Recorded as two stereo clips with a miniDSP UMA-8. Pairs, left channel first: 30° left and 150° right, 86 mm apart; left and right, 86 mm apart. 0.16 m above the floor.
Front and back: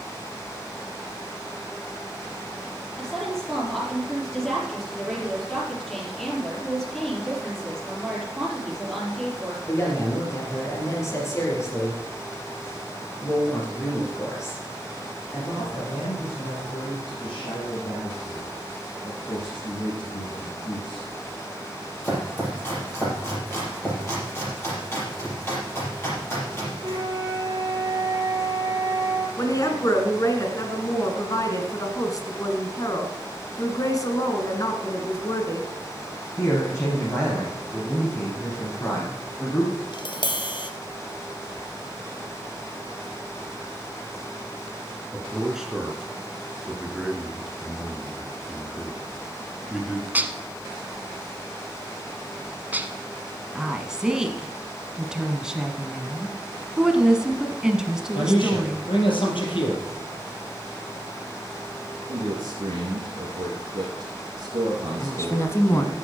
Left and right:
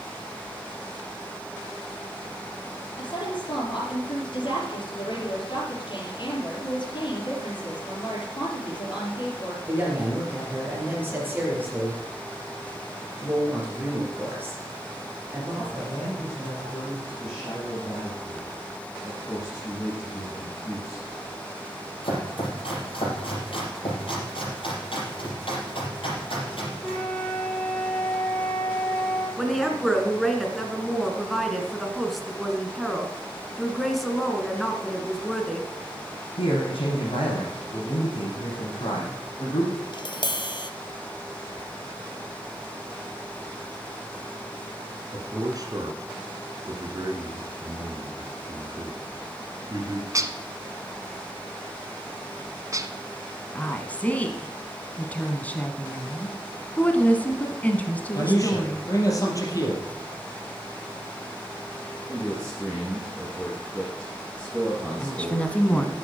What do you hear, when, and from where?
3.0 s a woman speaking: 115° left, 5 m
9.7 s a woman speaking: 25° right, 4.5 m
15.6 s a man speaking: 15° left, 4 m
22.0 s chopping: 95° left, 5.5 m
26.8 s a flute: 170° left, 1.5 m
29.4 s a woman speaking: straight ahead, 1.9 m
36.4 s a man speaking: 90° left, 5.5 m
39.9 s tapping: 60° left, 0.7 m
45.1 s a man speaking: 65° right, 2 m
50.1 s dishes clattering: 95° right, 0.8 m
53.5 s a woman speaking: 140° left, 1.1 m
58.1 s a man speaking: 40° left, 3.5 m
62.1 s a man speaking: 175° right, 3 m
65.0 s a woman speaking: 30° left, 1.2 m